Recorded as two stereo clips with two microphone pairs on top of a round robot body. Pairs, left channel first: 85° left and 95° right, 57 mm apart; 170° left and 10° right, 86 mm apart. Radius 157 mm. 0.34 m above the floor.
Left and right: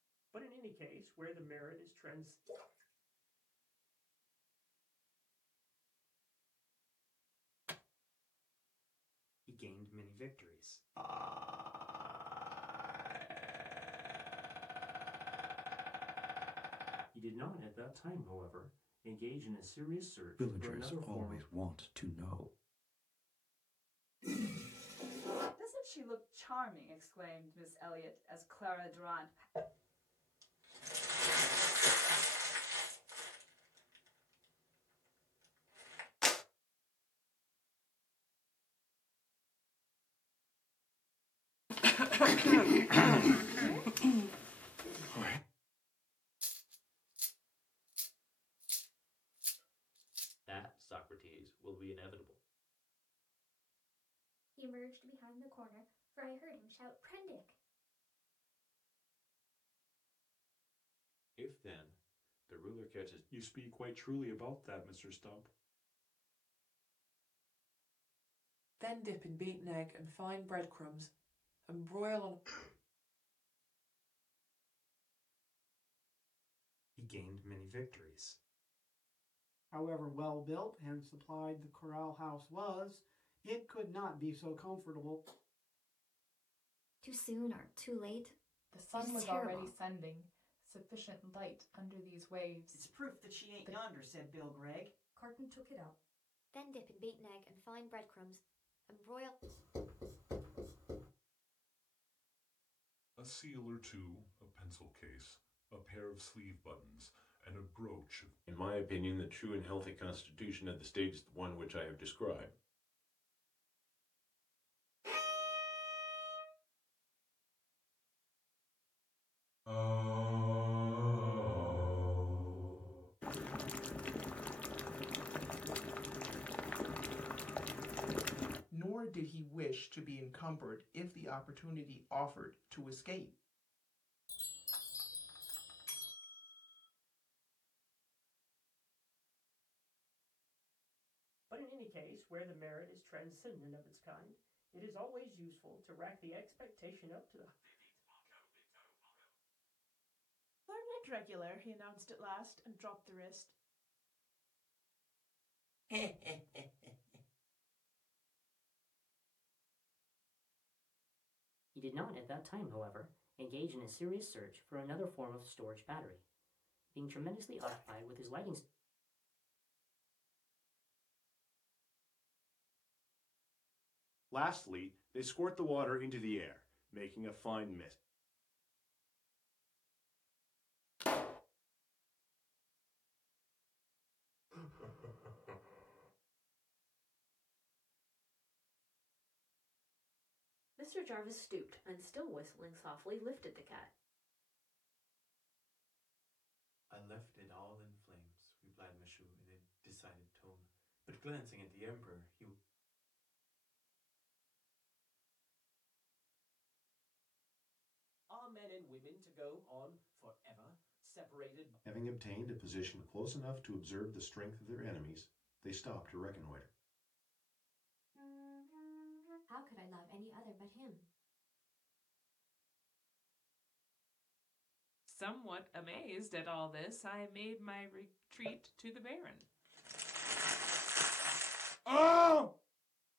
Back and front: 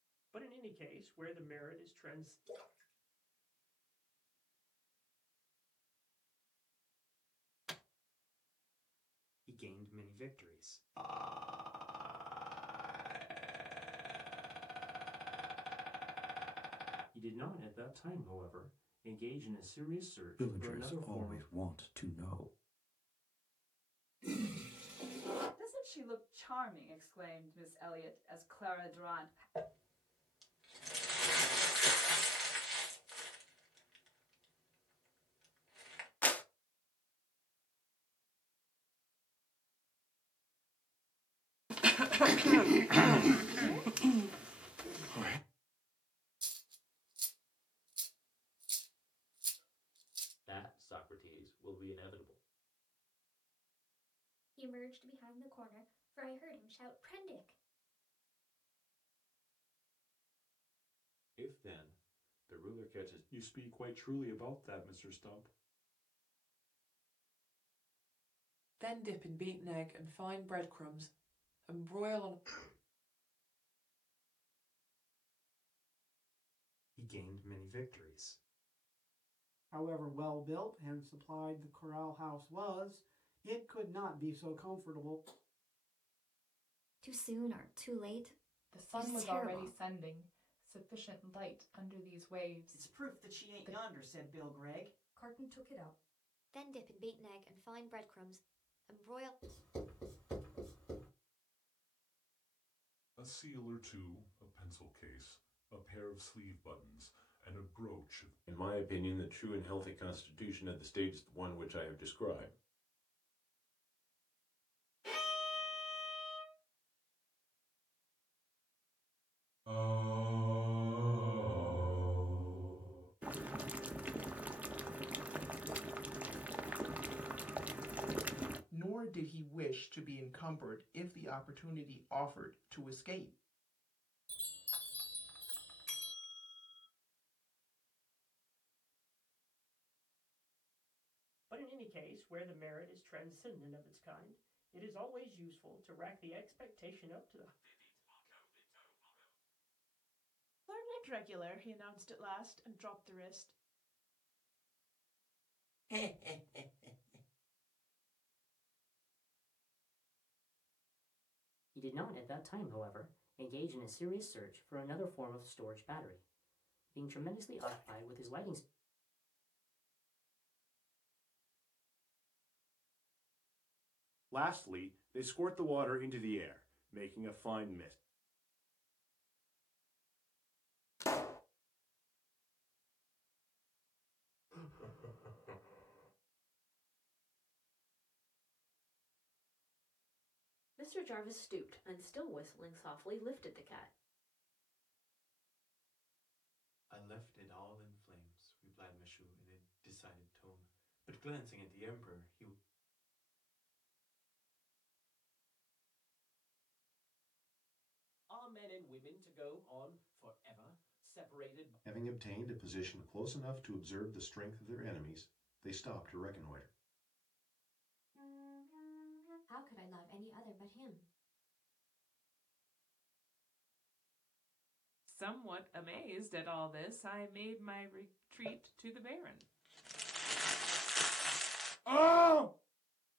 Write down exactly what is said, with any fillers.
But in any case, where the merit is trans... He gained many victories. He did not at that time, however, engage in a serious search. Villagers always want to know. Doesn't she look charming? Exclaimed Miss Elliot as Clara Durant. That, Socrates, will be inevitable. He emerged behind the corner, for I heard him shout, "Prendick!" If, then, the ruler catches... You speak quite truly about that, Mister Stump. Then dip in beaten egg and fine breadcrumbs, and broil on... He gained many victories. However well built and supplied the corral house was, it could not be so comfortable. Too soon or too late? The sun was terrible. Already sending sufficient light under these waves. It's proof that she ain't the... yonder, said Bill Gregg. Carton took it up. Then dip in beaten egg and fine breadcrumbs, and broil... A seal or two, a pencil case, a pair of sleeve buttons, and a brooch. In my opinion, the true and healthy constitution of the state is the one which I have described. Oh. Nor did he wish to be encumbered if the opportunity offered to escape. But in any case, where the merit is transcendent of its kind, it is always useful to rack the expectation up to the... Thornley regular, he announced at last, and dropped the wrist. He did not at that time, however, engage in a serious search for another form of storage battery, being tremendously occupied with his lighting... Lastly, they squirt the water into the air, making a fine mist. Mister Jarvis stooped, and still whistling softly, lifted the cat. I left it all in flames, replied Michaud in a decided tone, but glancing at the Emperor, he... Are men and women to go on forever, separated by... Having obtained a position close enough to observe the strength of their enemies, they stopped to reconnoiter. How could I love any other but him? Somewhat amazed at all this, I made my retreat to the Baron. Oh!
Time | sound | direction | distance
0.3 | a man speaking | 90° right | 1.6 m
2.5 | a splash | 85° right | 1.7 m
7.7 | a microwave | 95° right | 0.6 m
9.5 | a man speaking | 70° left | 1.4 m
11.0 | a rattle | 100° right | 1.8 m
17.1 | a man speaking | 65° right | 2 m
20.4 | a man speaking | 165° right | 0.9 m
24.2 | a toilet flushing | 80° right | 1.7 m
25.6 | a woman speaking | 70° right | 2 m
29.6 | crumpling | 95° right | 1.7 m
36.2 | a clap | 140° left | 0.7 m
41.7 | throat clearing | 60° left | 0.7 m
46.4 | a dropped coin | 30° right | 0.6 m
50.5 | a man speaking | 155° left | 1.2 m
54.6 | a woman speaking | 100° right | 1.8 m
61.4 | a man speaking | straight ahead | 1.2 m
63.3 | a man speaking | 155° left | 1.0 m
68.8 | a woman speaking | 70° right | 1.1 m
72.5 | a cough | 145° left | 1.6 m
77.0 | a man speaking | 175° left | 1.8 m
79.7 | a man speaking | 25° left | 1.7 m
85.3 | tapping | 120° right | 1.7 m
87.0 | a woman speaking | 65° left | 1.1 m
88.7 | a woman speaking | 80° right | 2.5 m
92.7 | a man speaking | 60° right | 1.9 m
95.2 | a woman speaking | 120° right | 2.5 m
96.5 | a woman speaking | 75° left | 0.9 m
99.4 | writing | 105° right | 2 m
103.2 | a man speaking | 155° left | 1.4 m
108.5 | a man speaking | 145° left | 1.1 m
115.0 | a violin | 95° right | 2 m
119.7 | singing | 15° right | 0.8 m
123.2 | boiling | 50° left | 0.6 m
128.7 | a woman speaking | 120° left | 1.3 m
134.3 | a chime | 105° left | 0.6 m
135.9 | a bell | 90° left | 0.7 m
141.5 | a man speaking | 85° right | 2.5 m
147.6 | whispering | 115° right | 1.6 m
150.7 | a woman speaking | 80° right | 0.9 m
155.9 | laughter | 140° right | 1.8 m
161.8 | a man speaking | 150° right | 1.2 m
167.6 | a splash | 120° right | 2.5 m
174.3 | a man speaking | 30° left | 0.9 m
181.0 | a pop | 130° left | 0.5 m
184.5 | laughter | 175° right | 1.7 m
190.8 | a woman speaking | 130° right | 1.6 m
196.9 | a man speaking | 115° right | 2.0 m
208.3 | a man speaking | 125° right | 2 m
211.8 | a man speaking | 115° left | 1.5 m
218.2 | a flute | 70° right | 1.7 m
219.5 | a woman speaking | 135° right | 1.9 m
225.1 | a woman speaking | 20° left | 0.8 m
228.4 | crumpling | 100° right | 0.6 m
231.9 | a scream | 170° left | 1.0 m